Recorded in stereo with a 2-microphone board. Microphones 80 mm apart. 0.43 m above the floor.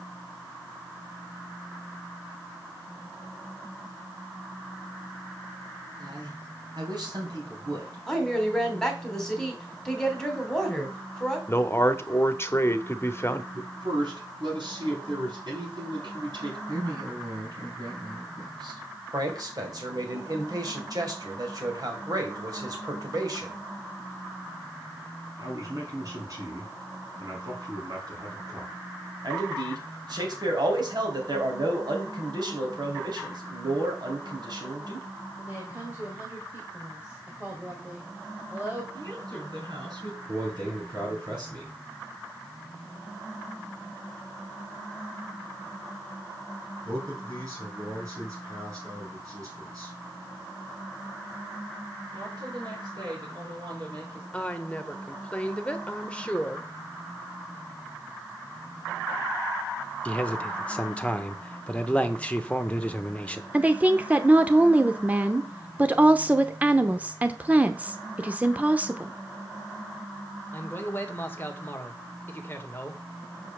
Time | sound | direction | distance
6.0 | a man speaking | 55° right (ahead or behind) | 3.5 m
8.1 | a woman speaking | 5° left (ahead or behind) | 2.5 m
11.5 | a man speaking | 30° left (ahead or behind) | 1.0 m
13.5 | a man speaking | 65° right (ahead or behind) | 4 m
16.7 | a man speaking | 60° right (ahead or behind) | 3.5 m
19.1 | a man speaking | 50° right (ahead or behind) | 2.5 m
25.4 | a man speaking | 45° right (ahead or behind) | 4.5 m
29.2 | a man speaking | 60° right (ahead or behind) | 3 m
35.4 | a woman speaking | 20° right (ahead or behind) | 2.0 m
38.9 | a woman speaking | 60° right (ahead or behind) | 5.5 m
40.3 | a man speaking | 60° right (ahead or behind) | 5.5 m
46.8 | a man speaking | 45° right (ahead or behind) | 5 m
52.1 | a woman speaking | 60° right (ahead or behind) | 5 m
54.3 | a woman speaking | 15° left (ahead or behind) | 1.1 m
60.0 | a man speaking | 15° left (ahead or behind) | 0.8 m
63.5 | a woman speaking | 20° right (ahead or behind) | 0.7 m
70.5 | a man speaking | 25° left (ahead or behind) | 1.3 m